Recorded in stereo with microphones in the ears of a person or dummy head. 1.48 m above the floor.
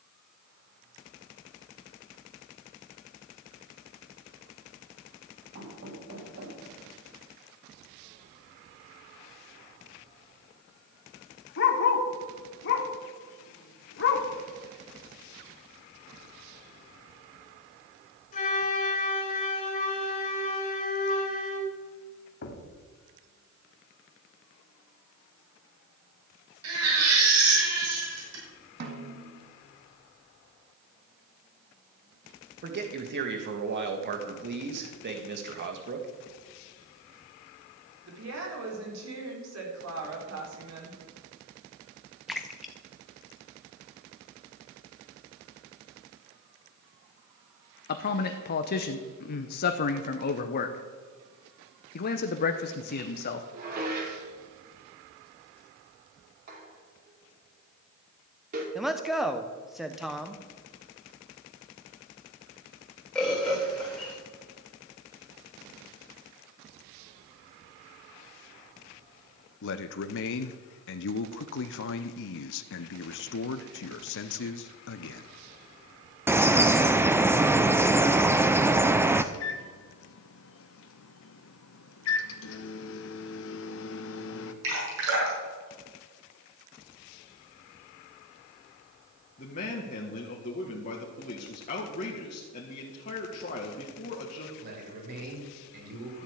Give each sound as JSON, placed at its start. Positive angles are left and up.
{"t": 5.5, "sound": "knocking", "side_deg": -65, "distance_m": 7.0}
{"t": 11.6, "sound": "a dog barking", "side_deg": 60, "distance_m": 1.7}
{"t": 18.3, "sound": "a flute", "side_deg": 50, "distance_m": 3.0}
{"t": 22.4, "sound": "a thud", "side_deg": 60, "distance_m": 1.6}
{"t": 26.6, "sound": "a baby crying", "side_deg": -85, "distance_m": 6.0}
{"t": 28.8, "sound": "a snare drum", "side_deg": -50, "distance_m": 1.7}
{"t": 32.6, "sound": "a man speaking", "side_deg": -55, "distance_m": 1.5}
{"t": 38.0, "sound": "a woman speaking", "side_deg": -85, "distance_m": 4.0}
{"t": 42.3, "sound": "a splash", "side_deg": 5, "distance_m": 1.0}
{"t": 47.9, "sound": "a man speaking", "side_deg": 55, "distance_m": 0.8}
{"t": 53.5, "sound": "dishes clattering", "side_deg": -45, "distance_m": 3.0}
{"t": 58.8, "sound": "a man speaking", "side_deg": 0, "distance_m": 1.1}
{"t": 63.1, "sound": "a bird", "side_deg": 10, "distance_m": 4.0}
{"t": 69.6, "sound": "a man speaking", "side_deg": 70, "distance_m": 0.7}
{"t": 76.3, "sound": "a bird", "side_deg": -10, "distance_m": 0.6}
{"t": 79.3, "sound": "a microwave", "side_deg": 75, "distance_m": 1.1}
{"t": 84.6, "sound": "dripping", "side_deg": -75, "distance_m": 5.5}
{"t": 89.4, "sound": "a man speaking", "side_deg": 40, "distance_m": 1.8}
{"t": 94.6, "sound": "a man speaking", "side_deg": -55, "distance_m": 7.5}